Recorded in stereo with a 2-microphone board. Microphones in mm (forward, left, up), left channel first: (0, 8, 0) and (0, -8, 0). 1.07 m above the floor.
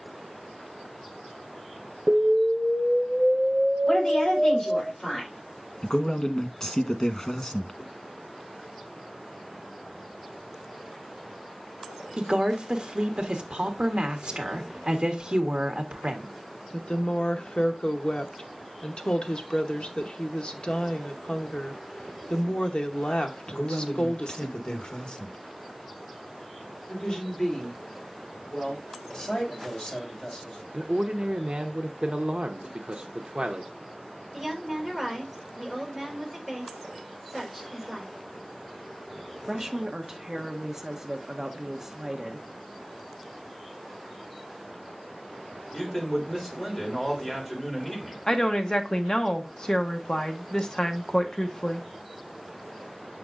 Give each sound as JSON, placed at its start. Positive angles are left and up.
{"t": 2.1, "sound": "an explosion", "side_deg": -20, "distance_m": 1.0}
{"t": 3.9, "sound": "a woman speaking", "side_deg": 45, "distance_m": 4.5}
{"t": 5.8, "sound": "a man speaking", "side_deg": 35, "distance_m": 1.0}
{"t": 12.2, "sound": "a woman speaking", "side_deg": -65, "distance_m": 1.1}
{"t": 16.7, "sound": "a woman speaking", "side_deg": 80, "distance_m": 0.9}
{"t": 23.5, "sound": "a man speaking", "side_deg": 65, "distance_m": 1.0}
{"t": 26.9, "sound": "a woman speaking", "side_deg": 65, "distance_m": 4.5}
{"t": 29.1, "sound": "a man speaking", "side_deg": 60, "distance_m": 4.5}
{"t": 30.7, "sound": "a man speaking", "side_deg": -70, "distance_m": 0.8}
{"t": 34.3, "sound": "a woman speaking", "side_deg": 10, "distance_m": 4.0}
{"t": 39.5, "sound": "a woman speaking", "side_deg": -20, "distance_m": 1.1}
{"t": 45.7, "sound": "a man speaking", "side_deg": 25, "distance_m": 3.0}
{"t": 48.3, "sound": "a woman speaking", "side_deg": 45, "distance_m": 0.8}